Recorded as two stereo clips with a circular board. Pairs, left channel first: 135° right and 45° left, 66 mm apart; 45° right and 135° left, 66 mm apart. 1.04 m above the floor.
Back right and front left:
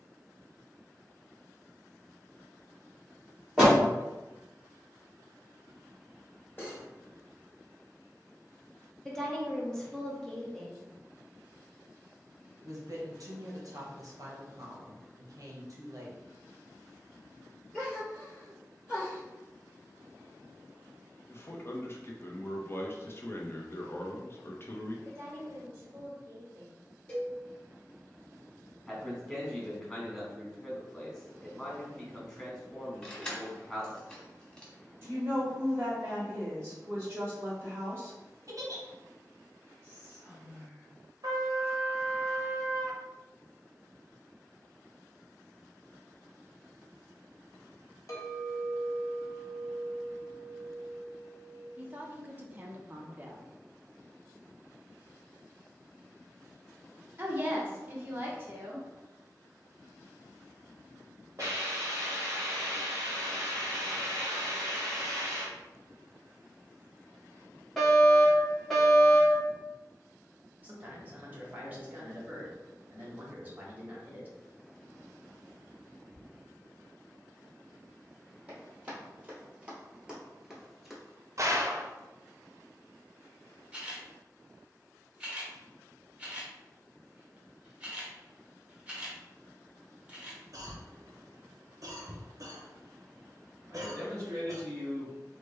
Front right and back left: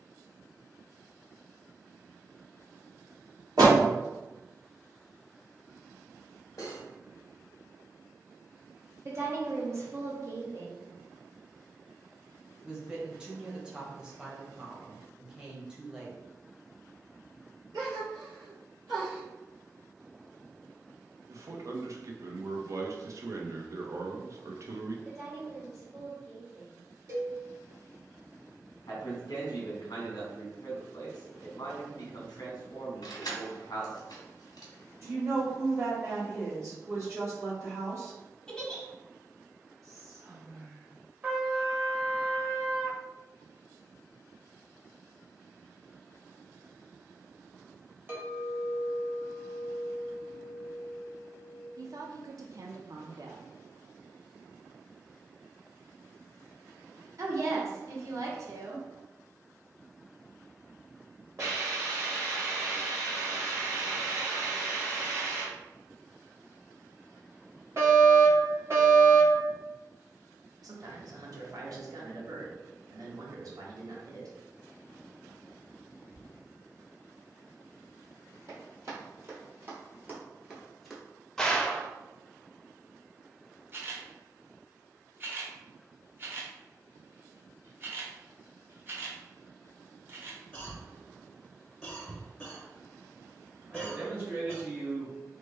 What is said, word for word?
The dining room was full of gayety. It was bitten too near the top of the spinal column and came too late. The foot under Skippon were obliged to surrender their arms, artillery. The dining room was full of gayety. Had Prince Genji been kind enough to repair the place, it might have become transformed into a golden palace. Do you know who that man is who has just left the house? Summer. He thought he could depend upon Belle. Oh yes, if you like to. Sometimes a hunter fires his gun at a bird and then wonders why he did not hit it. I have demonstrated to you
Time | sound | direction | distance
3.6 | a door slam | 125° left | 1.7 m
6.6 | cutlery clinking | 80° right | 1.0 m
9.1 | a woman speaking | 145° left | 0.9 m
12.6 | a woman speaking | 60° left | 0.8 m
17.7 | a gasp | 115° left | 1.7 m
21.3 | a man speaking | 175° left | 0.6 m
25.1 | a woman speaking | 100° left | 1.7 m
27.1 | a cowbell | 160° left | 1.2 m
28.9 | a man speaking | 60° right | 1.1 m
33.0 | keys jangling | 60° right | 1.0 m
35.0 | a woman speaking | 95° left | 1.8 m
38.5 | a giggle | 35° left | 0.7 m
39.8 | whispering | 110° left | 1.8 m
41.2 | a trumpet | 70° left | 0.7 m
48.1 | a clink | 165° right | 1.2 m
51.8 | a woman speaking | 110° left | 0.6 m
57.2 | a woman speaking | 105° left | 1.0 m
61.4 | a hiss | 90° left | 1.3 m
67.8 | a fire alarm | 140° left | 1.4 m
70.6 | a man speaking | 110° left | 1.1 m
76.1 | a thud | 70° left | 1.4 m
78.5 | running footsteps | 105° left | 1.9 m
81.4 | a gunshot | 35° left | 0.5 m
83.7 | a camera shutter | 105° left | 0.8 m
90.5 | a cough | 35° left | 0.6 m
93.7 | a man speaking | 80° left | 1.9 m